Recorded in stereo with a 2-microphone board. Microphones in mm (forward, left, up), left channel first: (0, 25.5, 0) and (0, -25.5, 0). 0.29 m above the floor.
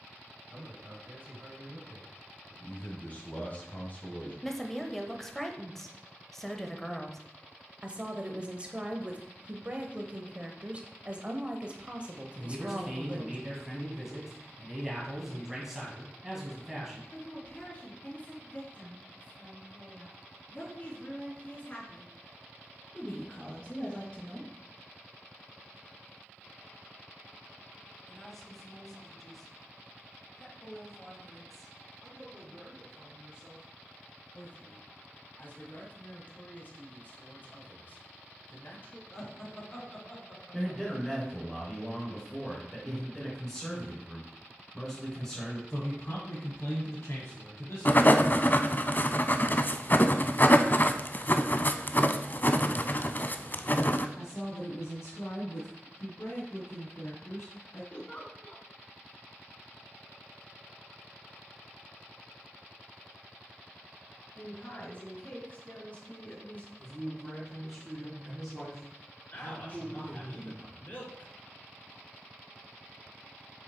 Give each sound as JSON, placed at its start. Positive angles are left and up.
{"t": 0.5, "sound": "a man speaking", "side_deg": -45, "distance_m": 2.5}
{"t": 2.5, "sound": "a man speaking", "side_deg": 35, "distance_m": 2.0}
{"t": 4.4, "sound": "a woman speaking", "side_deg": 10, "distance_m": 0.9}
{"t": 7.8, "sound": "a woman speaking", "side_deg": -25, "distance_m": 1.0}
{"t": 12.4, "sound": "a man speaking", "side_deg": -10, "distance_m": 2.0}
{"t": 17.1, "sound": "a woman speaking", "side_deg": 35, "distance_m": 3.5}
{"t": 22.9, "sound": "a woman speaking", "side_deg": 20, "distance_m": 3.0}
{"t": 28.1, "sound": "a woman speaking", "side_deg": 5, "distance_m": 1.9}
{"t": 32.0, "sound": "a woman speaking", "side_deg": -20, "distance_m": 3.0}
{"t": 34.3, "sound": "a man speaking", "side_deg": 45, "distance_m": 2.5}
{"t": 39.1, "sound": "laughter", "side_deg": 10, "distance_m": 3.0}
{"t": 40.5, "sound": "a man speaking", "side_deg": 10, "distance_m": 3.5}
{"t": 45.7, "sound": "a man speaking", "side_deg": 60, "distance_m": 2.5}
{"t": 47.9, "sound": "writing", "side_deg": 40, "distance_m": 0.5}
{"t": 54.2, "sound": "a woman speaking", "side_deg": 65, "distance_m": 2.5}
{"t": 57.9, "sound": "a giggle", "side_deg": 25, "distance_m": 1.8}
{"t": 64.3, "sound": "a woman speaking", "side_deg": 40, "distance_m": 4.0}
{"t": 66.8, "sound": "a man speaking", "side_deg": 5, "distance_m": 3.5}
{"t": 69.3, "sound": "a man speaking", "side_deg": 45, "distance_m": 4.5}